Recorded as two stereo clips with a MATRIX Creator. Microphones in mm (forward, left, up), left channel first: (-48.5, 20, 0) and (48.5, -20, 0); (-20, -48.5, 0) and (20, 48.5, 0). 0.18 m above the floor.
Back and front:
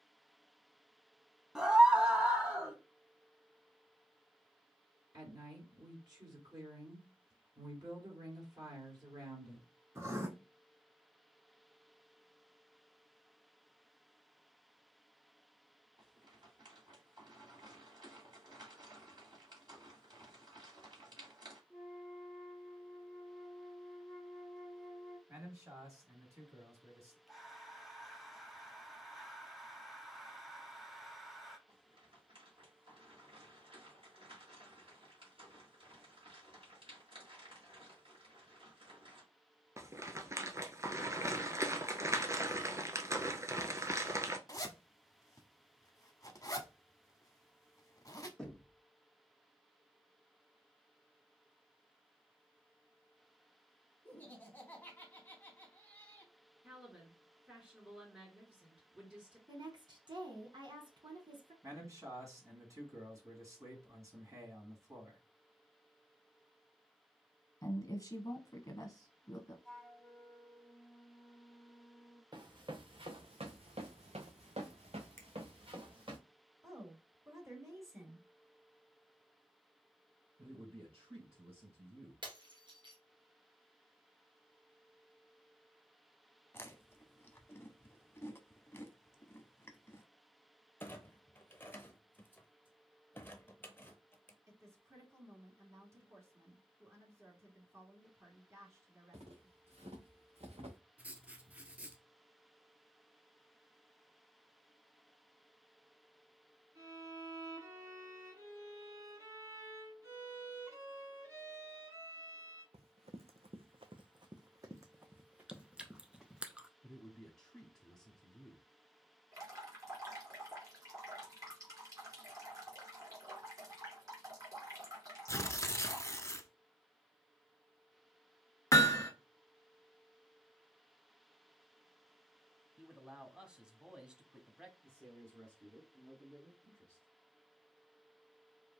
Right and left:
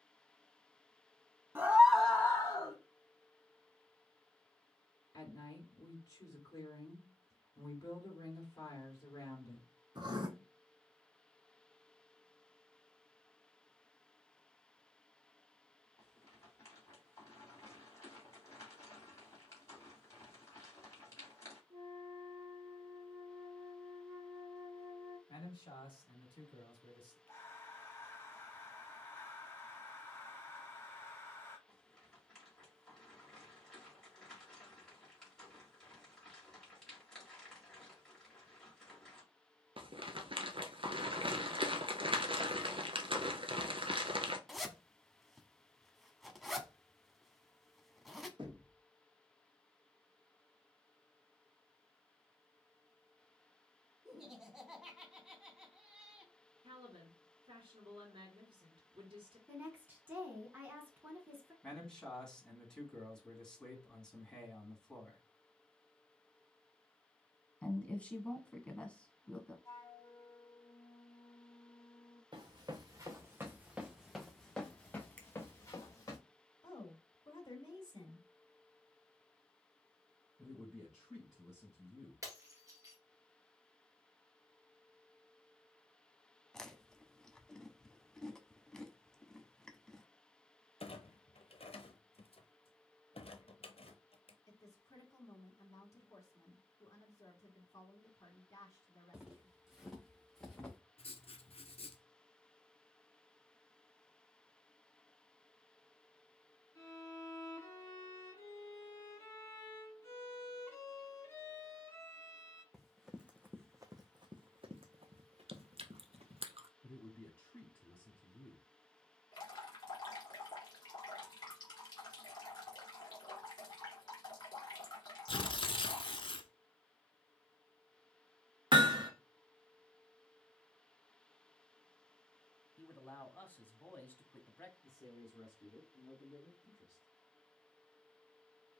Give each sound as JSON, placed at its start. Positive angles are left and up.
{"t": 1.6, "sound": "a scream", "azimuth_deg": 50, "distance_m": 1.0}
{"t": 5.1, "sound": "a woman speaking", "azimuth_deg": -65, "distance_m": 3.0}
{"t": 9.9, "sound": "writing", "azimuth_deg": 35, "distance_m": 1.1}
{"t": 16.0, "sound": "a rattle", "azimuth_deg": -60, "distance_m": 3.5}
{"t": 21.7, "sound": "a flute", "azimuth_deg": 75, "distance_m": 1.6}
{"t": 25.3, "sound": "a man speaking", "azimuth_deg": -80, "distance_m": 3.0}
{"t": 27.3, "sound": "breathing", "azimuth_deg": -110, "distance_m": 1.0}
{"t": 31.7, "sound": "a rattle", "azimuth_deg": -30, "distance_m": 3.5}
{"t": 39.8, "sound": "a rattle", "azimuth_deg": 40, "distance_m": 0.7}
{"t": 44.5, "sound": "a zipper", "azimuth_deg": 155, "distance_m": 0.8}
{"t": 48.4, "sound": "knocking", "azimuth_deg": 75, "distance_m": 1.5}
{"t": 54.0, "sound": "laughter", "azimuth_deg": 135, "distance_m": 1.6}
{"t": 56.6, "sound": "a woman speaking", "azimuth_deg": 50, "distance_m": 2.5}
{"t": 59.5, "sound": "a woman speaking", "azimuth_deg": 0, "distance_m": 1.7}
{"t": 61.6, "sound": "a man speaking", "azimuth_deg": -35, "distance_m": 1.8}
{"t": 67.6, "sound": "a woman speaking", "azimuth_deg": 175, "distance_m": 1.5}
{"t": 69.7, "sound": "a flute", "azimuth_deg": -115, "distance_m": 1.7}
{"t": 72.3, "sound": "running footsteps", "azimuth_deg": 25, "distance_m": 1.3}
{"t": 75.2, "sound": "a finger snap", "azimuth_deg": -170, "distance_m": 1.1}
{"t": 76.6, "sound": "a woman speaking", "azimuth_deg": -75, "distance_m": 3.0}
{"t": 80.4, "sound": "a man speaking", "azimuth_deg": -25, "distance_m": 3.0}
{"t": 82.2, "sound": "breaking glass", "azimuth_deg": 10, "distance_m": 1.9}
{"t": 86.5, "sound": "chewing", "azimuth_deg": 170, "distance_m": 0.7}
{"t": 90.8, "sound": "a clunk", "azimuth_deg": -130, "distance_m": 0.8}
{"t": 94.5, "sound": "a woman speaking", "azimuth_deg": -70, "distance_m": 2.0}
{"t": 99.1, "sound": "footsteps", "azimuth_deg": -15, "distance_m": 2.5}
{"t": 101.0, "sound": "writing", "azimuth_deg": -100, "distance_m": 0.8}
{"t": 106.8, "sound": "a violin", "azimuth_deg": -60, "distance_m": 1.6}
{"t": 112.7, "sound": "running footsteps", "azimuth_deg": -25, "distance_m": 1.0}
{"t": 115.5, "sound": "chewing", "azimuth_deg": 55, "distance_m": 0.6}
{"t": 116.8, "sound": "a man speaking", "azimuth_deg": -130, "distance_m": 1.0}
{"t": 119.3, "sound": "dripping", "azimuth_deg": -70, "distance_m": 2.0}
{"t": 125.3, "sound": "tearing paper", "azimuth_deg": -140, "distance_m": 0.6}
{"t": 128.7, "sound": "hammering", "azimuth_deg": 100, "distance_m": 0.9}
{"t": 132.8, "sound": "a man speaking", "azimuth_deg": -85, "distance_m": 1.0}
{"t": 134.8, "sound": "a man speaking", "azimuth_deg": -70, "distance_m": 1.7}